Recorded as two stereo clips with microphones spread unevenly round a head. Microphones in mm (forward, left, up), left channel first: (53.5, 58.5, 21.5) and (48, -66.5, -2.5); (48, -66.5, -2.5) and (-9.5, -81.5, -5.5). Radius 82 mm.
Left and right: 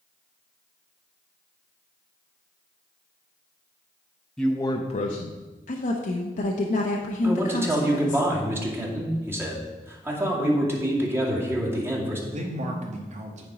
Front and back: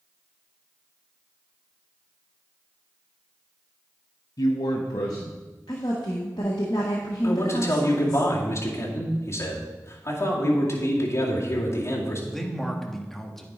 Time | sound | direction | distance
4.4 | a man speaking | straight ahead | 0.8 m
5.7 | a woman speaking | 65° left | 0.9 m
7.2 | a man speaking | 25° right | 2.5 m
12.3 | a man speaking | 70° right | 1.5 m